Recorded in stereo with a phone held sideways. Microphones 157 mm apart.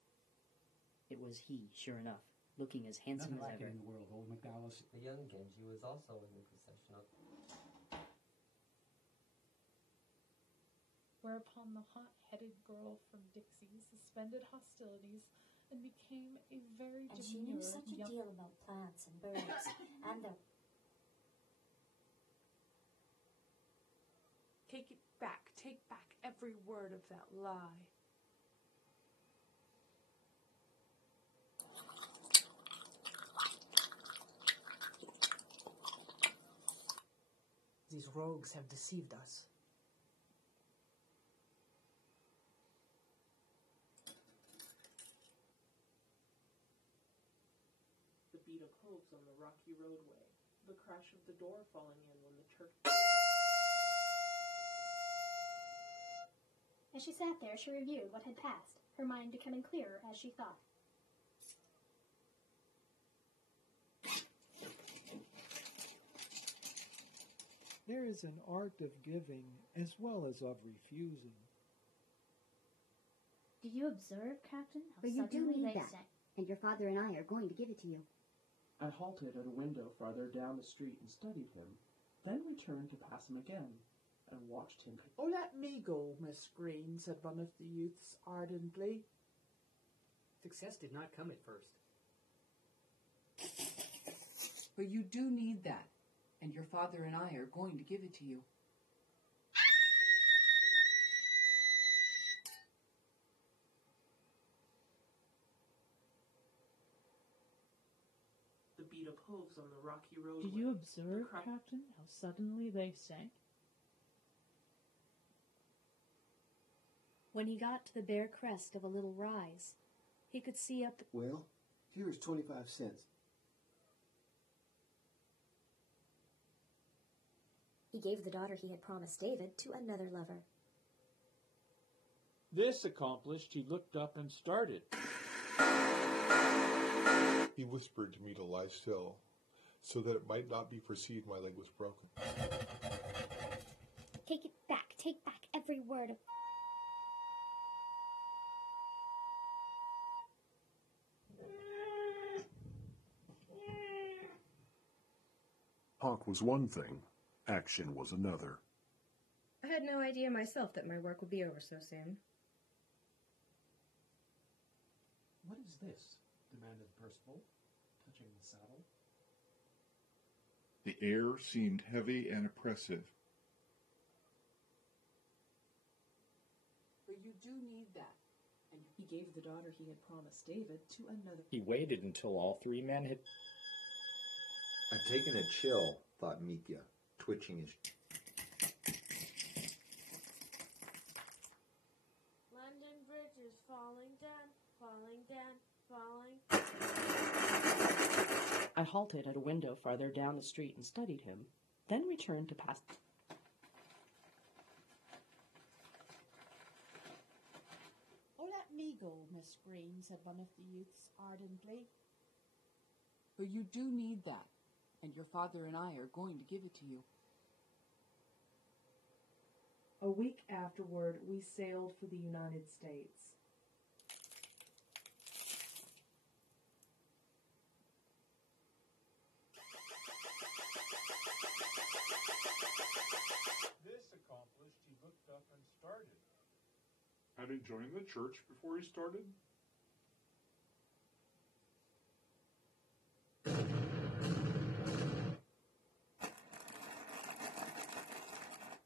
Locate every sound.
1.1 s a man speaking: 55° left (ahead or behind), 0.8 m
3.1 s a man speaking: 10° right (ahead or behind), 2.5 m
4.9 s a man speaking: 25° left (ahead or behind), 4 m
7.1 s a drawer: 30° left (ahead or behind), 4 m
11.2 s a woman speaking: 40° right (ahead or behind), 0.9 m
17.1 s a woman speaking: 20° left (ahead or behind), 3.5 m
19.3 s a cough: 70° left (ahead or behind), 1.4 m
24.7 s a woman speaking: centre (ahead or behind), 1.2 m
31.6 s chewing: 30° left (ahead or behind), 0.6 m
37.9 s a woman speaking: 20° right (ahead or behind), 1.0 m
44.0 s a dropped coin: 25° left (ahead or behind), 1.5 m
48.3 s a woman speaking: 15° left (ahead or behind), 2 m
52.8 s a violin: 15° right (ahead or behind), 1.3 m
56.9 s a woman speaking: 25° left (ahead or behind), 2 m
61.4 s a dropped coin: 30° left (ahead or behind), 3 m
64.0 s a zipper: 40° left (ahead or behind), 2 m
67.9 s a man speaking: 55° left (ahead or behind), 0.5 m
73.6 s a woman speaking: 5° left (ahead or behind), 1.2 m
75.0 s a woman speaking: 80° left, 0.7 m
78.8 s a woman speaking: 25° right (ahead or behind), 2.0 m
85.2 s a woman speaking: 15° right (ahead or behind), 1.0 m
90.4 s a man speaking: 15° right (ahead or behind), 1.0 m
93.4 s running footsteps: 5° right (ahead or behind), 1.1 m; by 94.7 s 25° left (ahead or behind), 1.4 m
94.8 s a woman speaking: 70° left (ahead or behind), 1.5 m
99.5 s a scream: 25° left (ahead or behind), 4 m
102.5 s a clink: 45° left (ahead or behind), 2.5 m
108.8 s a woman speaking: centre (ahead or behind), 3 m
110.4 s a woman speaking: 50° left (ahead or behind), 0.7 m
117.3 s a woman speaking: 55° left (ahead or behind), 0.8 m
121.1 s a man speaking: 25° left (ahead or behind), 1.8 m
127.9 s a woman speaking: 20° right (ahead or behind), 1.0 m
132.5 s a man speaking: 35° right (ahead or behind), 0.6 m
134.9 s a chime: 5° left (ahead or behind), 0.6 m
137.6 s a man speaking: 40° right (ahead or behind), 0.7 m
142.2 s writing: centre (ahead or behind), 1.9 m
144.3 s a woman speaking: 45° right (ahead or behind), 0.5 m
146.3 s a flute: 35° right (ahead or behind), 0.9 m
151.2 s a cat meowing: 50° left (ahead or behind), 3 m
156.0 s a man speaking: 15° left (ahead or behind), 0.5 m
159.6 s a woman speaking: 65° left (ahead or behind), 0.8 m
165.4 s a man speaking: 10° right (ahead or behind), 1.7 m
170.8 s a man speaking: 60° left (ahead or behind), 0.9 m
177.1 s a woman speaking: 25° left (ahead or behind), 3.5 m
179.0 s a woman speaking: 30° left (ahead or behind), 1.4 m
181.5 s a man speaking: 60° left (ahead or behind), 0.6 m
183.3 s a violin: 45° left (ahead or behind), 0.8 m
184.9 s a man speaking: 15° right (ahead or behind), 1.0 m
187.8 s crushing: 50° left (ahead or behind), 1.6 m
192.5 s singing: 35° left (ahead or behind), 1.3 m
196.5 s crumpling: 15° left (ahead or behind), 2.5 m
198.8 s a woman speaking: 45° left (ahead or behind), 0.6 m
202.9 s crumpling: 5° right (ahead or behind), 3 m
208.4 s a woman speaking: 45° right (ahead or behind), 0.9 m
213.4 s a woman speaking: 30° left (ahead or behind), 0.6 m
220.0 s a woman speaking: 60° left (ahead or behind), 1.8 m
224.0 s a crack: 40° left (ahead or behind), 0.8 m
229.5 s an alarm: 55° left (ahead or behind), 1.8 m
233.8 s a man speaking: 25° left (ahead or behind), 4 m
237.4 s a man speaking: 10° left (ahead or behind), 2 m
243.4 s an explosion: 15° right (ahead or behind), 3 m
246.2 s crumpling: 35° right (ahead or behind), 1.1 m